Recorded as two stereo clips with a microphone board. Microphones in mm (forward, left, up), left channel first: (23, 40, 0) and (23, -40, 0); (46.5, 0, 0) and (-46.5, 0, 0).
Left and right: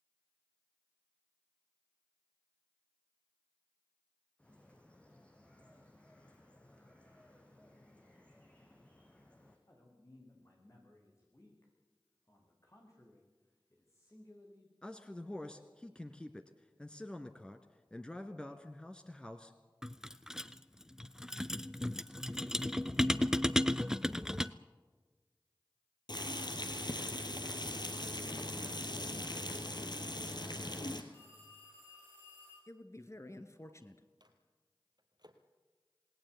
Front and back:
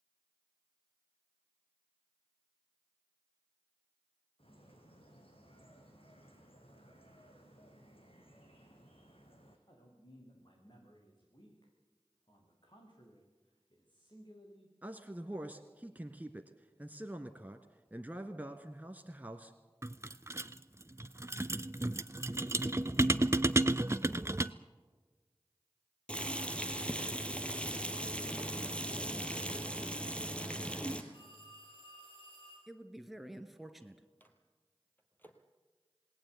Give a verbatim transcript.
I don't mean that my memory is weak. On the contrary, it is singularly... As for the horse, he can keep it, and sit on the cart, and drive about from house to house. It would be very unfortunate.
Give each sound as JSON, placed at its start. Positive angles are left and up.
{"t": 4.4, "sound": "a bird", "azimuth_deg": 15, "distance_m": 3.5}
{"t": 9.7, "sound": "a man speaking", "azimuth_deg": 35, "distance_m": 8.0}
{"t": 14.8, "sound": "a man speaking", "azimuth_deg": 145, "distance_m": 1.1}
{"t": 19.8, "sound": "a rattle", "azimuth_deg": -170, "distance_m": 0.6}
{"t": 26.1, "sound": "boiling", "azimuth_deg": 75, "distance_m": 2.5}
{"t": 31.1, "sound": "a phone ringing", "azimuth_deg": 30, "distance_m": 9.5}
{"t": 32.7, "sound": "a man speaking", "azimuth_deg": 90, "distance_m": 1.6}
{"t": 34.2, "sound": "a microwave", "azimuth_deg": -70, "distance_m": 2.0}